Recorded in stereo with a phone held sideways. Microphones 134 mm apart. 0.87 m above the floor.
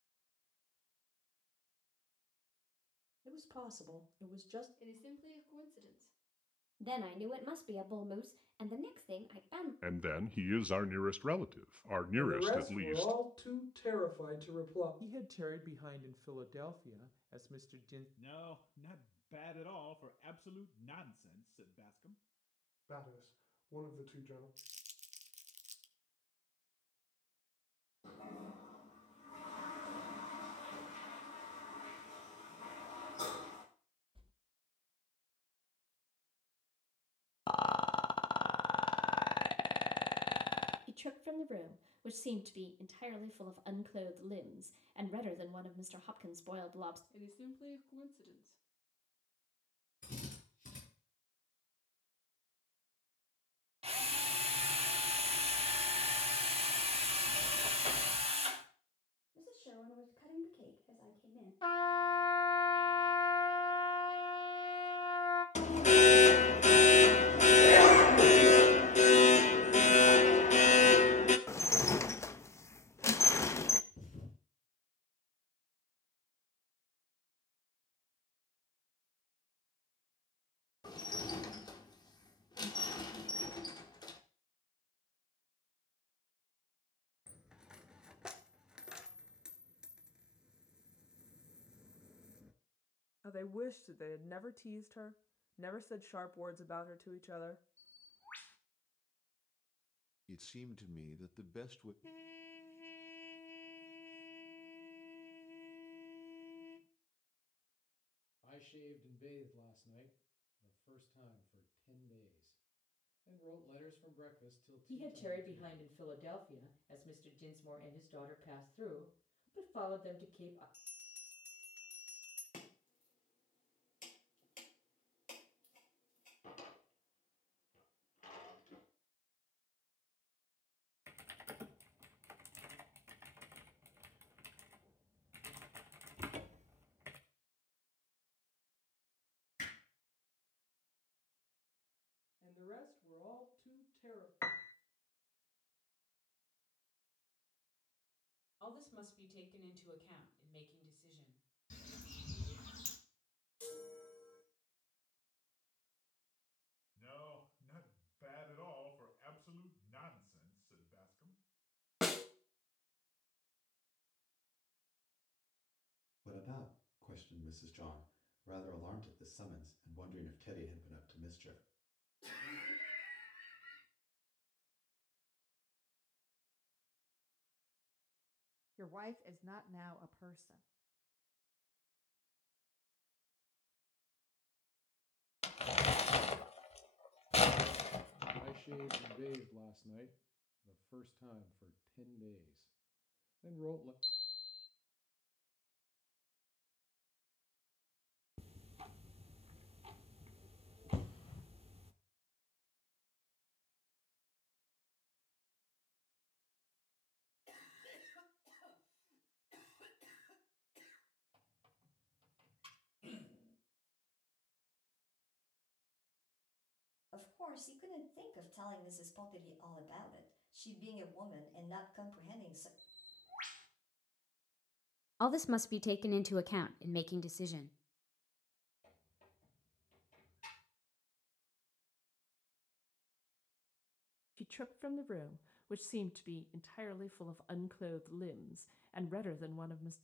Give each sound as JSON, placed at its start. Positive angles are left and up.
{"t": 3.2, "sound": "a woman speaking", "side_deg": -30, "distance_m": 2.5}
{"t": 4.8, "sound": "a woman speaking", "side_deg": 70, "distance_m": 3.5}
{"t": 6.8, "sound": "a woman speaking", "side_deg": -40, "distance_m": 1.7}
{"t": 9.8, "sound": "a man speaking", "side_deg": -10, "distance_m": 0.5}
{"t": 12.2, "sound": "a woman speaking", "side_deg": 30, "distance_m": 4.0}
{"t": 15.0, "sound": "a woman speaking", "side_deg": -25, "distance_m": 0.9}
{"t": 18.2, "sound": "a man speaking", "side_deg": 60, "distance_m": 0.6}
{"t": 22.9, "sound": "a man speaking", "side_deg": 55, "distance_m": 4.0}
{"t": 24.6, "sound": "crumpling", "side_deg": -60, "distance_m": 0.9}
{"t": 28.0, "sound": "a toilet flushing", "side_deg": 60, "distance_m": 6.5}
{"t": 34.1, "sound": "a whoosh", "side_deg": -40, "distance_m": 0.7}
{"t": 37.5, "sound": "a rattle", "side_deg": 35, "distance_m": 0.6}
{"t": 40.9, "sound": "a woman speaking", "side_deg": -55, "distance_m": 1.6}
{"t": 47.1, "sound": "a woman speaking", "side_deg": 45, "distance_m": 2.0}
{"t": 50.0, "sound": "a drill", "side_deg": 85, "distance_m": 8.5}
{"t": 53.8, "sound": "a drill", "side_deg": -45, "distance_m": 1.3}
{"t": 59.4, "sound": "a woman speaking", "side_deg": 40, "distance_m": 3.0}
{"t": 61.6, "sound": "a trumpet", "side_deg": 35, "distance_m": 1.0}
{"t": 65.5, "sound": "an alarm", "side_deg": 60, "distance_m": 0.9}
{"t": 71.5, "sound": "dishes clattering", "side_deg": 20, "distance_m": 0.6}
{"t": 73.9, "sound": "a thud", "side_deg": 75, "distance_m": 2.5}
{"t": 80.8, "sound": "dishes clattering", "side_deg": 30, "distance_m": 1.3}
{"t": 87.3, "sound": "a dropped coin", "side_deg": -5, "distance_m": 1.2}
{"t": 93.2, "sound": "a woman speaking", "side_deg": 20, "distance_m": 0.7}
{"t": 97.8, "sound": "a bird", "side_deg": 15, "distance_m": 1.0}
{"t": 100.3, "sound": "a man speaking", "side_deg": 5, "distance_m": 0.8}
{"t": 102.0, "sound": "a trumpet", "side_deg": 15, "distance_m": 0.8}
{"t": 108.4, "sound": "a man speaking", "side_deg": 70, "distance_m": 4.0}
{"t": 114.9, "sound": "a woman speaking", "side_deg": 80, "distance_m": 5.0}
{"t": 120.7, "sound": "a bell", "side_deg": -20, "distance_m": 3.0}
{"t": 122.5, "sound": "chopping", "side_deg": 80, "distance_m": 4.0}
{"t": 126.4, "sound": "a drawer", "side_deg": 75, "distance_m": 3.5}
{"t": 131.1, "sound": "typing on a keyboard", "side_deg": -20, "distance_m": 1.0}
{"t": 136.2, "sound": "a cupboard door", "side_deg": -60, "distance_m": 0.7}
{"t": 139.6, "sound": "hammering", "side_deg": 85, "distance_m": 9.5}
{"t": 142.4, "sound": "a woman speaking", "side_deg": 80, "distance_m": 6.5}
{"t": 144.4, "sound": "a piano", "side_deg": 20, "distance_m": 0.9}
{"t": 148.6, "sound": "a woman speaking", "side_deg": 45, "distance_m": 5.5}
{"t": 151.7, "sound": "a bird", "side_deg": 70, "distance_m": 3.5}
{"t": 153.6, "sound": "a chime", "side_deg": 10, "distance_m": 1.7}
{"t": 157.0, "sound": "a man speaking", "side_deg": 15, "distance_m": 3.5}
{"t": 162.0, "sound": "a snare drum", "side_deg": 0, "distance_m": 1.6}
{"t": 166.2, "sound": "a man speaking", "side_deg": 75, "distance_m": 6.5}
{"t": 172.2, "sound": "laughter", "side_deg": 40, "distance_m": 3.5}
{"t": 178.8, "sound": "a woman speaking", "side_deg": -20, "distance_m": 0.6}
{"t": 185.4, "sound": "crumpling", "side_deg": 50, "distance_m": 0.9}
{"t": 188.4, "sound": "a man speaking", "side_deg": -5, "distance_m": 0.9}
{"t": 194.0, "sound": "a chime", "side_deg": -10, "distance_m": 1.4}
{"t": 198.4, "sound": "ticking", "side_deg": -50, "distance_m": 0.8}
{"t": 200.9, "sound": "an explosion", "side_deg": 45, "distance_m": 1.5}
{"t": 207.5, "sound": "a cough", "side_deg": 50, "distance_m": 6.0}
{"t": 211.3, "sound": "a squeak", "side_deg": -45, "distance_m": 1.9}
{"t": 213.0, "sound": "throat clearing", "side_deg": 55, "distance_m": 9.0}
{"t": 217.1, "sound": "a woman speaking", "side_deg": 45, "distance_m": 5.0}
{"t": 222.8, "sound": "a bird", "side_deg": -85, "distance_m": 1.2}
{"t": 225.2, "sound": "a woman speaking", "side_deg": 25, "distance_m": 0.5}
{"t": 228.8, "sound": "a squeak", "side_deg": 80, "distance_m": 5.0}
{"t": 234.4, "sound": "a woman speaking", "side_deg": 15, "distance_m": 0.6}